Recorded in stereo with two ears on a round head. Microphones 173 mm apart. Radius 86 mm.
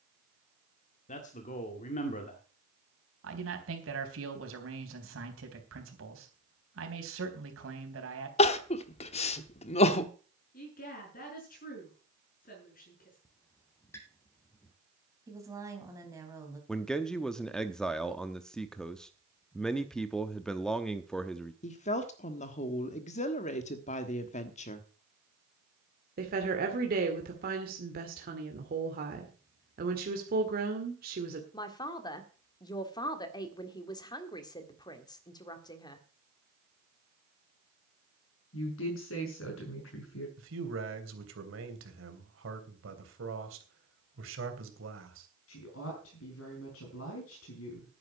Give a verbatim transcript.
That's the goal. Remember that. I do not think that our field was arranged on scientific principles. I may certainly claim that I had. No. Egad, that is true, said Lucian, kissing. He was lying on a narrow little. When Genji was in exile on the seacoast, many people had been longing for his return. He felt on the whole exhilarated by the adventure. They fed her every day with the finest and best honey in the whole hive, and when she was full grown, she was a... My father, your father ate when he was hungry, said the prince, interrupting her. You did say so, Dmitri feared. The few rags which remained to him, hardened by the frost, were sharp as glass. She ought to be very much obliged to you,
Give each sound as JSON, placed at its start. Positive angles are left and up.
{"t": 1.1, "sound": "a man speaking", "side_deg": 40, "distance_m": 1.9}
{"t": 3.2, "sound": "a man speaking", "side_deg": -75, "distance_m": 3.5}
{"t": 8.4, "sound": "crying", "side_deg": 35, "distance_m": 0.9}
{"t": 10.5, "sound": "a woman speaking", "side_deg": 45, "distance_m": 6.5}
{"t": 13.2, "sound": "a squeak", "side_deg": 15, "distance_m": 1.9}
{"t": 15.3, "sound": "a woman speaking", "side_deg": -15, "distance_m": 3.0}
{"t": 16.7, "sound": "a man speaking", "side_deg": 5, "distance_m": 0.8}
{"t": 21.6, "sound": "a woman speaking", "side_deg": 40, "distance_m": 1.3}
{"t": 26.2, "sound": "a woman speaking", "side_deg": -50, "distance_m": 2.0}
{"t": 31.5, "sound": "a man speaking", "side_deg": 20, "distance_m": 1.7}
{"t": 38.5, "sound": "a woman speaking", "side_deg": 80, "distance_m": 6.0}
{"t": 40.4, "sound": "a man speaking", "side_deg": -75, "distance_m": 3.0}
{"t": 45.5, "sound": "a woman speaking", "side_deg": 80, "distance_m": 4.5}